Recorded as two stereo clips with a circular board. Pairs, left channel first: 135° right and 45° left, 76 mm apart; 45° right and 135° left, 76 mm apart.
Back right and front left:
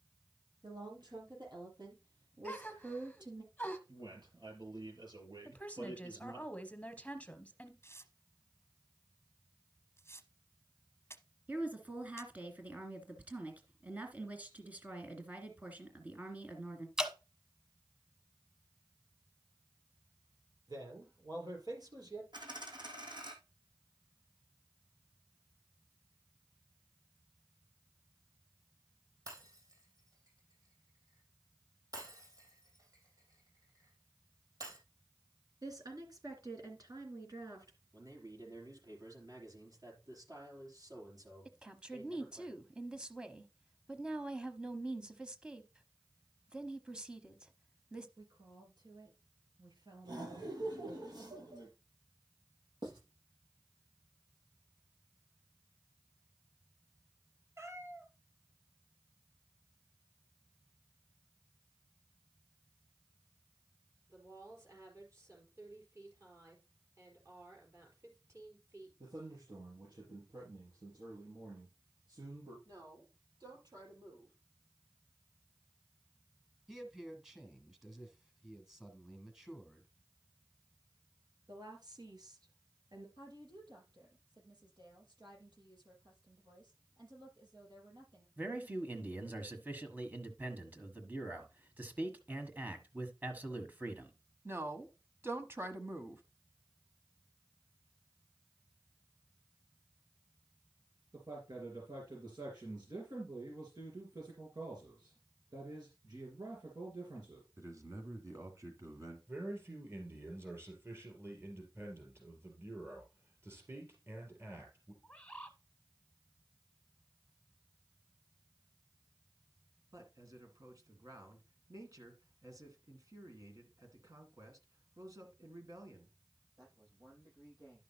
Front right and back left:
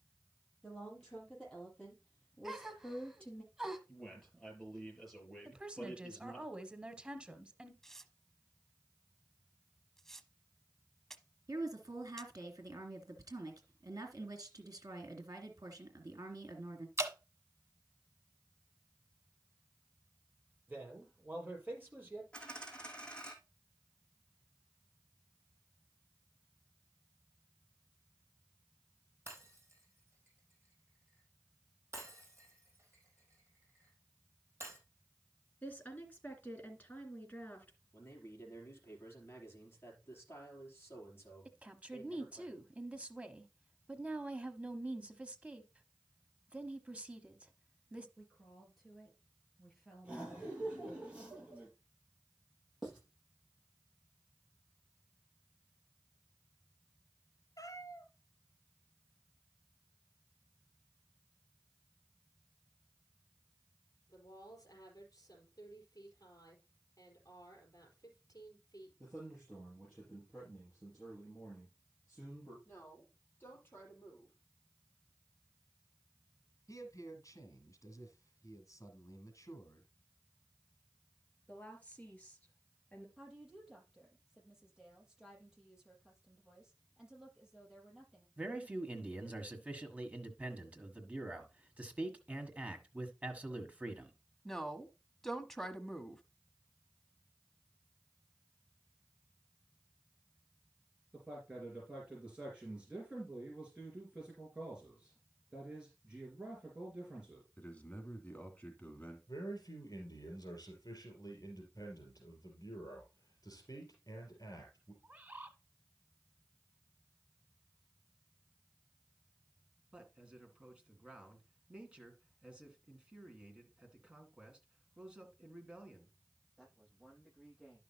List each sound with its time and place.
0.6 s a woman speaking: 35° left, 5.5 m; by 3.4 s 30° left, 4.5 m
2.4 s a gasp: 160° right, 1.6 m
3.9 s a man speaking: 45° left, 5.5 m
5.5 s a woman speaking: 170° right, 1.2 m
7.8 s tearing paper: 125° right, 0.9 m
11.5 s a woman speaking: 115° left, 2.5 m
17.0 s dripping: 120° left, 0.9 m
20.7 s a man speaking: 70° left, 4.5 m
22.3 s a dropped coin: 35° left, 1.9 m
29.3 s breaking glass: 80° left, 4 m
35.6 s a woman speaking: 25° left, 3 m
37.9 s a man speaking: 15° left, 5 m
41.5 s a woman speaking: 105° left, 1.0 m
48.2 s a woman speaking: 45° left, 5 m
50.0 s laughter: 65° left, 5.5 m
52.8 s writing: 50° left, 8 m
57.6 s a cat meowing: 5° right, 1.5 m
64.1 s a woman speaking: 5° right, 4 m
69.0 s a man speaking: 40° left, 4.5 m
72.7 s a woman speaking: 20° left, 5.5 m
76.7 s a man speaking: 35° right, 2.0 m
81.5 s a woman speaking: 30° left, 3.5 m
83.2 s a woman speaking: 55° left, 6.5 m
88.4 s a man speaking: 85° left, 1.5 m
94.5 s a woman speaking: 40° left, 1.1 m
101.1 s a man speaking: 60° left, 3 m
107.6 s a man speaking: 25° left, 2 m
109.3 s a man speaking: 10° right, 3.5 m
115.0 s a bird: 165° left, 1.2 m
119.9 s a man speaking: 65° left, 2.5 m
126.6 s a man speaking: 50° left, 7.5 m